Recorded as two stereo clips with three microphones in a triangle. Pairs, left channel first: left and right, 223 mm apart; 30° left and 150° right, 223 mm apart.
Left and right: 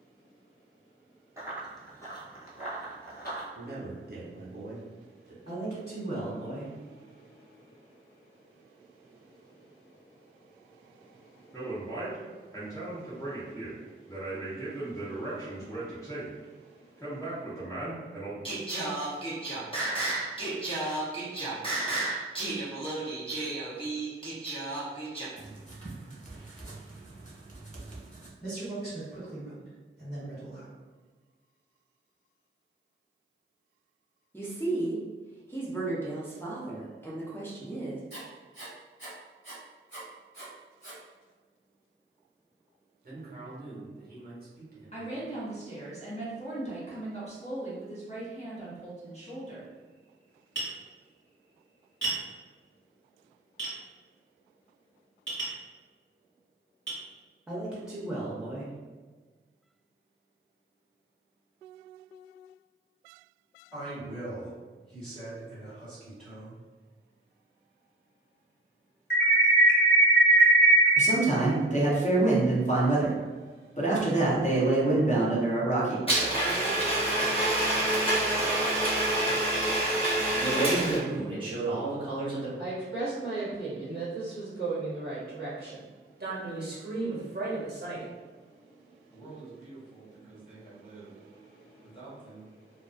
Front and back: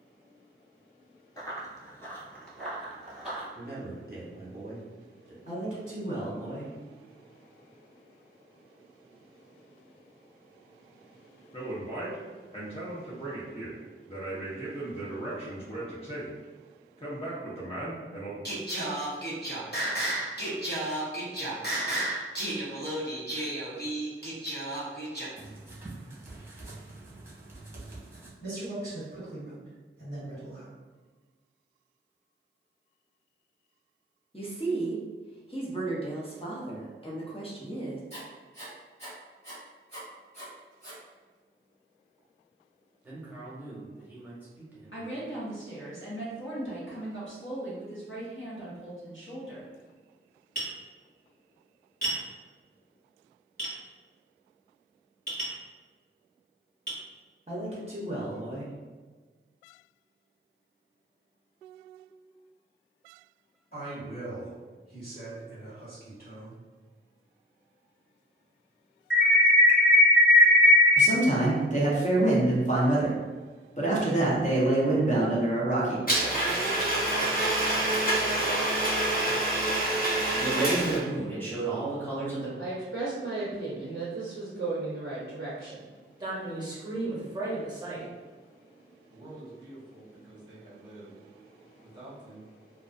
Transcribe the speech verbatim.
Remember, Dick, my boy. I like it too well, boy. Fill and Mike, and tell them to bring it here, that I may give them the directions where to take it. Come back with the man, and I'll... Good job, good job. Good job, good job. Tina Maloney, J O B, good job, good job. Mister Monksmith quickly wrote, and then read aloud. You see, he's Bernard Dale's father, and the question is... Then Carl knew that he might speak to him. I ran down the stairs and met Thorndyke coming up slowly with his right hand on Polton's shoulder. I like it too well, boy. I will, he said in a husky tone. For some time, they had fair wind and fine weather, but after that, they lay windbound under a rocky. The rain of the moon, it showed all the colors of the... I expressed my opinion that this was going in the right direction. Dot nearly screamed with fright at the sight. The world is beautiful because they have lived. Without them,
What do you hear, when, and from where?
1.4 s running footsteps: 30° right, 0.7 m; by 3.5 s 125° left, 1.2 m
3.5 s a man speaking: 115° right, 0.8 m
5.5 s a man speaking: 55° left, 1.8 m
11.5 s a man speaking: 35° left, 0.6 m
18.4 s singing: 35° left, 0.7 m
25.4 s writing: 135° left, 0.6 m
28.4 s a man speaking: 60° left, 1.9 m
34.3 s a woman speaking: 25° left, 0.5 m
38.1 s writing: 80° left, 1.4 m
43.0 s a man speaking: 70° right, 0.9 m
44.9 s a woman speaking: 35° left, 1.0 m
50.5 s tapping: 75° left, 1.3 m
57.5 s a man speaking: 175° right, 0.5 m
63.7 s a man speaking: 5° left, 1.6 m
69.1 s an alarm: 130° left, 0.9 m
71.0 s a man speaking: 60° left, 0.6 m
76.1 s a blender: 40° left, 0.6 m
80.4 s a man speaking: 45° right, 1.0 m
82.6 s a woman speaking: 40° left, 1.5 m
86.2 s a man speaking: 85° right, 0.9 m
89.1 s a man speaking: 150° left, 0.8 m